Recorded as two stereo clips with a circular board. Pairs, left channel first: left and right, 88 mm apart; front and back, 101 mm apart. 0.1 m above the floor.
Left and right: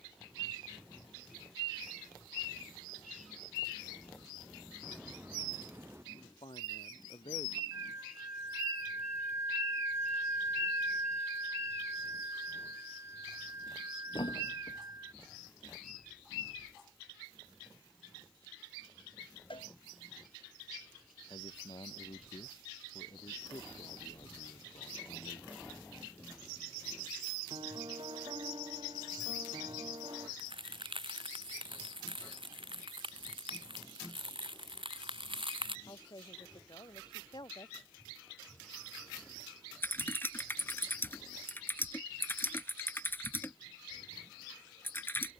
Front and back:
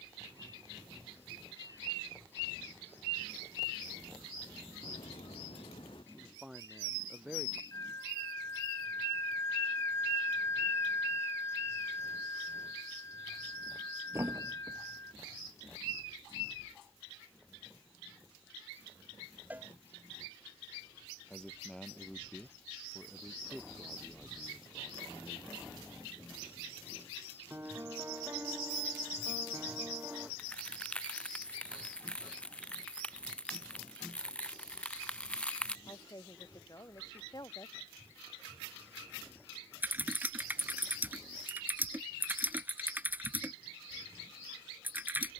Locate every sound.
4.8 s footsteps: 10° right; by 6.0 s 30° right
6.1 s a man speaking: 100° left
7.7 s a flute: 50° right
14.1 s a thud: 115° left
19.5 s a cowbell: 105° left
21.3 s a man speaking: 80° left
27.5 s a piano: 115° right
30.4 s a crack: 80° right
35.9 s a woman speaking: 50° left
39.8 s typing on a keyboard: 125° left